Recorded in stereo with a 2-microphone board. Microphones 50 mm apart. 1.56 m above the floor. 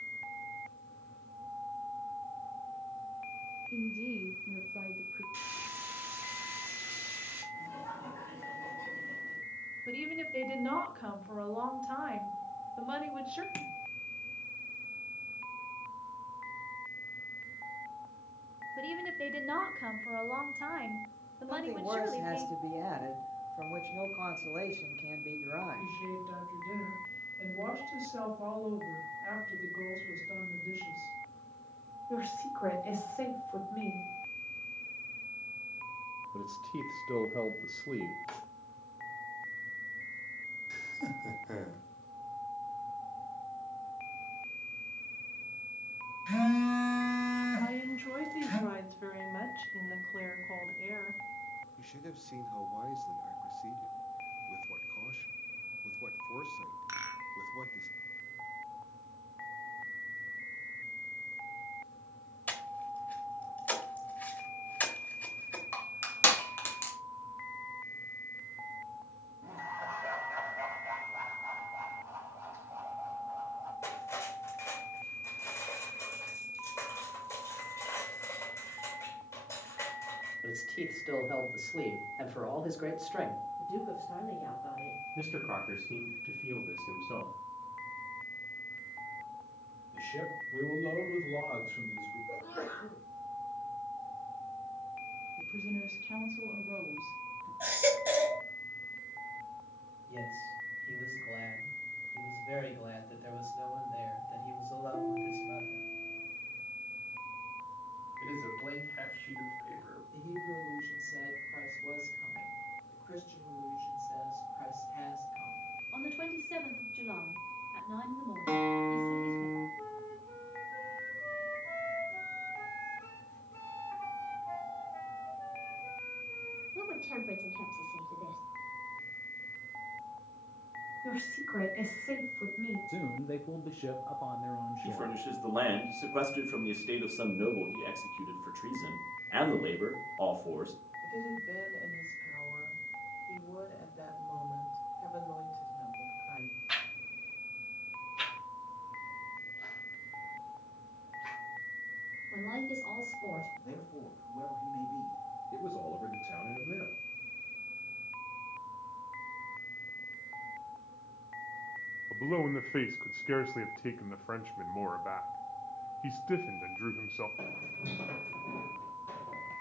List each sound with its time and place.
3.7 s a woman speaking: 55° right (ahead or behind), 0.9 m
5.3 s frying: 50° right (ahead or behind), 2 m
7.5 s laughter: 90° left, 4.5 m
9.9 s a woman speaking: 25° right (ahead or behind), 1.5 m
13.6 s tapping: 30° left (ahead or behind), 1.3 m
18.8 s a woman speaking: 30° right (ahead or behind), 1.0 m
21.5 s a man speaking: 65° right (ahead or behind), 1.4 m
25.8 s a woman speaking: 75° right (ahead or behind), 3.5 m
32.1 s a woman speaking: 50° left (ahead or behind), 5 m
36.3 s a man speaking: 5° left (ahead or behind), 0.8 m
38.3 s a drawer: 20° left (ahead or behind), 3 m
40.7 s laughter: 10° right (ahead or behind), 1.2 m
46.3 s a phone buzzing: 15° left (ahead or behind), 2 m
47.6 s a woman speaking: 45° left (ahead or behind), 1.7 m
51.8 s a man speaking: 5° left (ahead or behind), 0.9 m
56.9 s a rattle: 80° right, 0.7 m
62.5 s breathing: 35° left (ahead or behind), 1.6 m
65.7 s crushing: 55° left (ahead or behind), 2.5 m
69.4 s laughter: 80° right, 3 m
73.8 s cutlery clinking: 80° left, 4 m
80.4 s a man speaking: 15° right (ahead or behind), 2.5 m
83.6 s a woman speaking: 65° left (ahead or behind), 3.5 m
85.2 s a man speaking: 85° right, 1.9 m
89.9 s a man speaking: 60° left (ahead or behind), 4 m
92.3 s a sneeze: 55° left (ahead or behind), 2.5 m
95.4 s a woman speaking: 55° right (ahead or behind), 2.0 m
97.6 s a baby crying: 45° right (ahead or behind), 2 m
100.1 s a man speaking: 55° left (ahead or behind), 5.5 m
104.9 s a piano: 50° right (ahead or behind), 1.9 m
108.2 s a man speaking: 45° left (ahead or behind), 5.5 m
110.1 s a woman speaking: 65° left (ahead or behind), 4 m
115.9 s a woman speaking: 25° left (ahead or behind), 3.5 m
118.5 s a guitar: 35° right (ahead or behind), 1.5 m
119.8 s a flute: 70° left (ahead or behind), 2.5 m
126.8 s a woman speaking: 25° right (ahead or behind), 3 m
131.0 s a woman speaking: 40° left (ahead or behind), 5 m
132.9 s a man speaking: 65° left (ahead or behind), 0.8 m
134.8 s a man speaking: 80° right, 2.5 m
141.0 s a woman speaking: 40° left (ahead or behind), 4.5 m
146.7 s a whoosh: 15° right (ahead or behind), 1.5 m
152.3 s a woman speaking: 90° left, 4.5 m
153.6 s a man speaking: 65° left (ahead or behind), 2 m
155.5 s a man speaking: 85° left, 1.4 m
162.1 s a man speaking: 35° left (ahead or behind), 0.5 m
167.4 s footsteps: 50° left (ahead or behind), 4.5 m; by 169.5 s 45° left (ahead or behind), 2.5 m